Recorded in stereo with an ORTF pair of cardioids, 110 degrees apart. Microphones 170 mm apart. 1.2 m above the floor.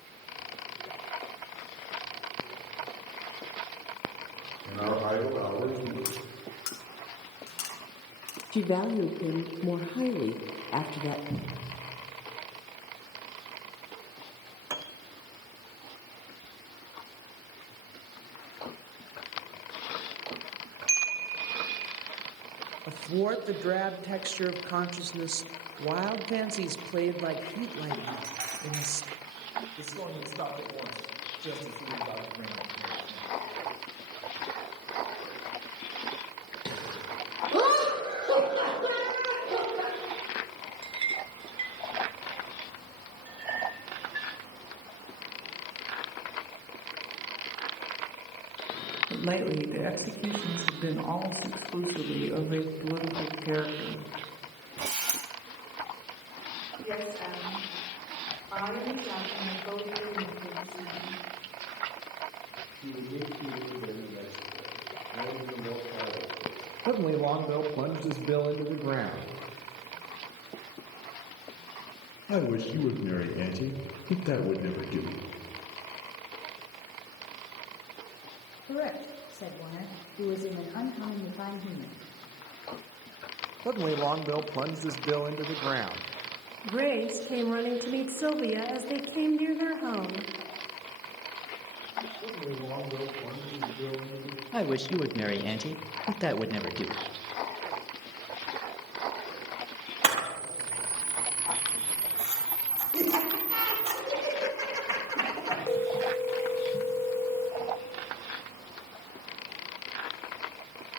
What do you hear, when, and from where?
4.7 s a man speaking: 60° right, 5 m; by 6.0 s 55° right, 4 m
6.0 s cutlery clinking: 65° left, 1.5 m
8.5 s a woman speaking: 25° left, 0.7 m
11.3 s a cupboard door: 5° left, 1.0 m
14.7 s a piano: 15° right, 0.7 m
20.9 s a chime: 35° right, 2 m
22.9 s a woman speaking: 60° right, 0.7 m
28.1 s a doorbell: 55° right, 3 m
29.8 s a man speaking: 40° right, 1.8 m
36.6 s laughter: 25° right, 5 m
40.8 s a clink: 30° right, 0.7 m
43.2 s a clink: 10° right, 3 m
49.1 s a woman speaking: 10° right, 1.4 m
54.8 s a camera shutter: 45° right, 3.5 m
56.8 s a woman speaking: 10° right, 5 m
62.8 s a man speaking: 45° right, 5 m
66.9 s a man speaking: 65° right, 0.7 m
72.3 s a man speaking: 65° left, 0.9 m
78.7 s a woman speaking: 60° left, 0.9 m
83.7 s a man speaking: 20° right, 0.5 m
86.6 s a woman speaking: 15° right, 1.0 m
92.2 s a man speaking: 5° left, 4 m
94.5 s a man speaking: 5° left, 0.7 m
100.0 s a camera shutter: 35° right, 1.9 m
102.9 s laughter: 20° right, 3.5 m
105.7 s a phone ringing: 15° left, 0.7 m